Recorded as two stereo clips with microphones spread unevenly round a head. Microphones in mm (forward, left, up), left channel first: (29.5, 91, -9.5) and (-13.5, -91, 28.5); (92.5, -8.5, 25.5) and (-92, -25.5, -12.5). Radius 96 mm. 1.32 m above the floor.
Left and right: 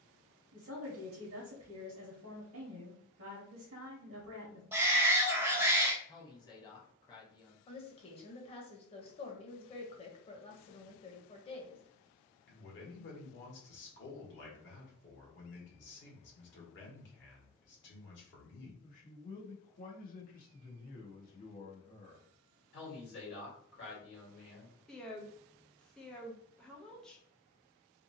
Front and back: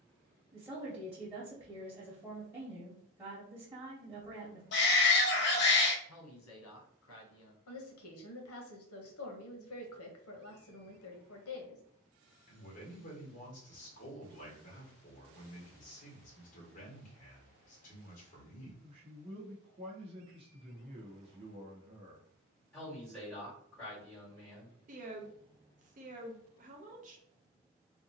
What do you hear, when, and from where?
0.5 s a woman speaking: 95° right, 0.8 m
4.7 s a shout: 15° right, 0.6 m
6.1 s a man speaking: 15° left, 1.0 m
7.7 s a woman speaking: 20° left, 0.9 m
12.5 s a man speaking: 60° left, 1.2 m
18.8 s a man speaking: 125° left, 1.1 m
22.7 s a man speaking: 95° left, 1.5 m
24.9 s a woman speaking: 155° left, 0.7 m